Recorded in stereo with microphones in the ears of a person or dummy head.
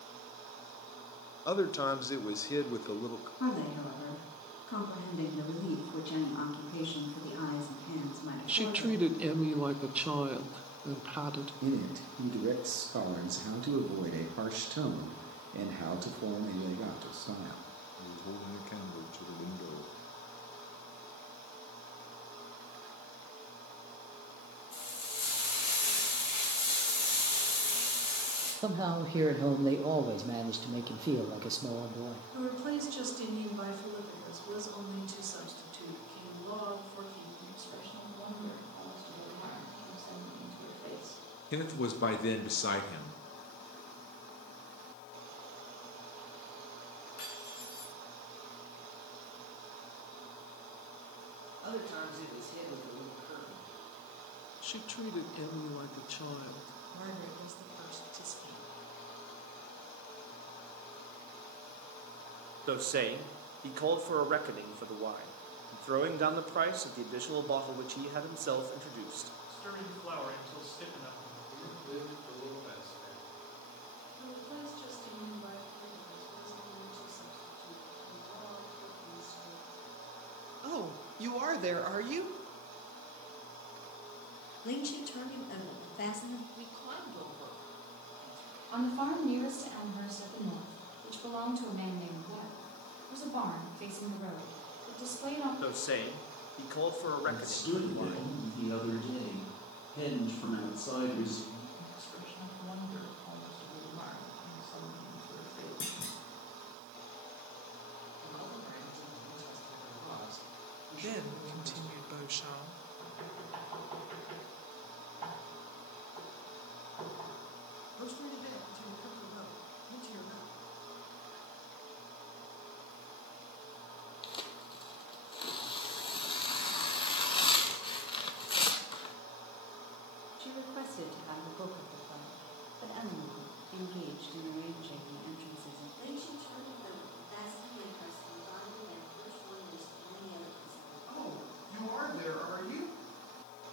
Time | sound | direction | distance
1.4 | a man speaking | 20° left (ahead or behind) | 0.6 m
3.4 | a woman speaking | 75° left (ahead or behind) | 1.7 m
8.5 | a woman speaking | 10° right (ahead or behind) | 0.7 m
11.6 | a man speaking | 75° right (ahead or behind) | 0.8 m
18.0 | a man speaking | 65° left (ahead or behind) | 0.7 m
24.7 | frying | 55° left (ahead or behind) | 4.5 m
28.6 | a man speaking | 20° right (ahead or behind) | 0.5 m
32.3 | a woman speaking | 85° right | 2.5 m
37.4 | a woman speaking | 45° right (ahead or behind) | 3.5 m
41.5 | a man speaking | 60° left (ahead or behind) | 0.7 m
47.2 | cutlery clinking | 60° left (ahead or behind) | 4 m
51.6 | a man speaking | 60° right (ahead or behind) | 1.7 m
54.6 | a woman speaking | 80° left | 0.7 m
56.9 | a woman speaking | 75° right (ahead or behind) | 1.3 m
62.7 | a man speaking | 50° right (ahead or behind) | 0.8 m
69.5 | a man speaking | 5° left (ahead or behind) | 3.5 m
71.5 | a man speaking | 5° left (ahead or behind) | 4.5 m
74.2 | a woman speaking | 25° right (ahead or behind) | 4 m
80.6 | a woman speaking | 40° right (ahead or behind) | 0.6 m
84.6 | a woman speaking | 55° left (ahead or behind) | 1.4 m
86.5 | a woman speaking | 40° right (ahead or behind) | 2.5 m
88.7 | a woman speaking | 40° right (ahead or behind) | 3.5 m
95.6 | a man speaking | 80° left | 1.0 m
97.3 | a woman speaking | 30° left (ahead or behind) | 1.7 m
101.7 | a woman speaking | 5° left (ahead or behind) | 3.5 m
105.8 | a clunk | 60° left (ahead or behind) | 3 m
108.2 | a man speaking | 60° right (ahead or behind) | 3 m
111.0 | a woman speaking | 55° right (ahead or behind) | 0.6 m
113.0 | knocking | 35° right (ahead or behind) | 5 m
118.0 | a man speaking | 75° left (ahead or behind) | 1.7 m
124.2 | tearing paper | 30° left (ahead or behind) | 0.7 m
130.4 | a woman speaking | 30° right (ahead or behind) | 1.7 m
136.0 | a woman speaking | 25° left (ahead or behind) | 4.5 m
141.1 | a woman speaking | 40° left (ahead or behind) | 5 m